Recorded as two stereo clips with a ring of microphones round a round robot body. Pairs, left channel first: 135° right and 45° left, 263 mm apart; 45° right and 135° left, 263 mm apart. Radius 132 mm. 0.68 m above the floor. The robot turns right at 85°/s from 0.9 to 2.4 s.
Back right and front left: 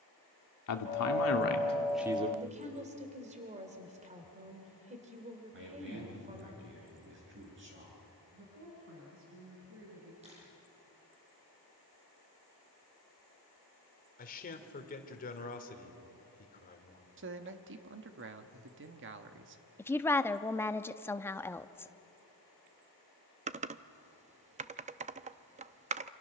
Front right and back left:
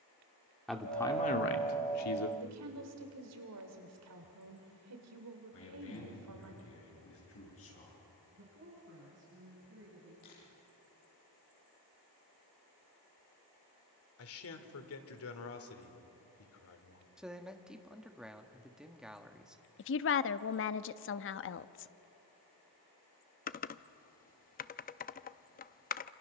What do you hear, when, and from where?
0.7 s a man speaking: 135° right, 1.8 m; by 2.3 s 20° right, 1.8 m
2.4 s a woman speaking: 105° left, 2.5 m; by 6.5 s 110° left, 2.5 m
5.5 s a man speaking: 5° right, 9 m
8.3 s a woman speaking: 90° left, 5 m
10.2 s a camera shutter: 25° right, 8.5 m
14.2 s a man speaking: 75° right, 2.5 m
17.2 s a man speaking: 50° left, 1.4 m
19.8 s a woman speaking: 55° right, 0.7 m
23.5 s typing on a keyboard: 5° right, 0.5 m